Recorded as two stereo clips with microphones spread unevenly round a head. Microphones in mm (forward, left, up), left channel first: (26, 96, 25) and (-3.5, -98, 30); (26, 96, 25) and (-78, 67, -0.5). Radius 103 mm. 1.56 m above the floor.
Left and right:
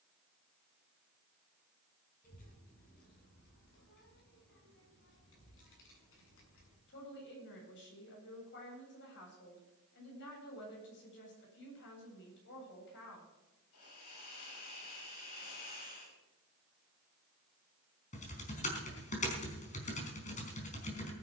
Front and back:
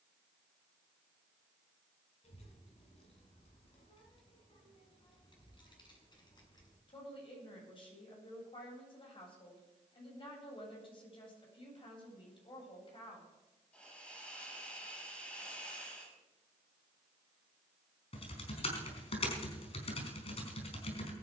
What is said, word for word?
Totally ignorant was she of the requirements of a household, and did not know whether to suggest a few pounds of meat or a whole cow.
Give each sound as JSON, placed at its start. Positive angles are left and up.
{"t": 2.2, "sound": "a child speaking", "azimuth_deg": 35, "distance_m": 8.0}
{"t": 6.9, "sound": "a woman speaking", "azimuth_deg": 50, "distance_m": 8.5}
{"t": 13.7, "sound": "a hiss", "azimuth_deg": 90, "distance_m": 7.0}
{"t": 18.1, "sound": "typing on a keyboard", "azimuth_deg": 30, "distance_m": 4.5}